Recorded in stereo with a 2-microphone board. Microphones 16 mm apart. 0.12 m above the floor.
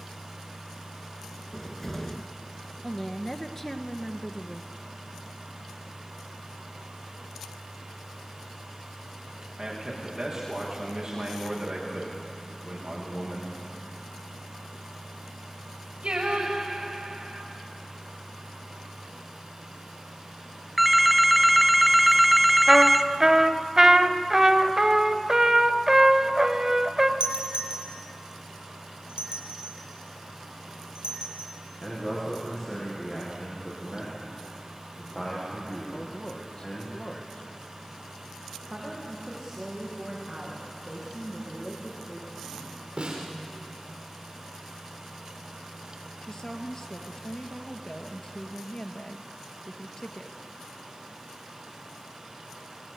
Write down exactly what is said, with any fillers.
O nie, Nether ciemny nam to zrobił. I have kept the best watch on Miss Langmore that I could when on the woman. And is also concerning the actions of the men. The five Hebrews, Lord, and Lord. Cover and put slowly for an hour, facing with a liquid fruit. She saw him slip a twenty dollar bill into her handbag with her ticket.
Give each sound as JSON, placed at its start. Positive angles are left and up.
{"t": 1.5, "sound": "a cupboard door", "side_deg": 20, "distance_m": 1.2}
{"t": 2.8, "sound": "a woman speaking", "side_deg": 25, "distance_m": 1.5}
{"t": 9.6, "sound": "a man speaking", "side_deg": -25, "distance_m": 9.5}
{"t": 16.0, "sound": "singing", "side_deg": -65, "distance_m": 5.5}
{"t": 20.8, "sound": "a phone ringing", "side_deg": 0, "distance_m": 1.1}
{"t": 22.7, "sound": "a trumpet", "side_deg": -25, "distance_m": 1.2}
{"t": 27.2, "sound": "a doorbell", "side_deg": -65, "distance_m": 5.5}
{"t": 31.8, "sound": "a man speaking", "side_deg": 30, "distance_m": 6.5}
{"t": 35.9, "sound": "a man speaking", "side_deg": 45, "distance_m": 3.5}
{"t": 38.6, "sound": "a woman speaking", "side_deg": -15, "distance_m": 6.5}
{"t": 43.0, "sound": "a snare drum", "side_deg": -60, "distance_m": 7.0}
{"t": 46.2, "sound": "a woman speaking", "side_deg": 50, "distance_m": 2.5}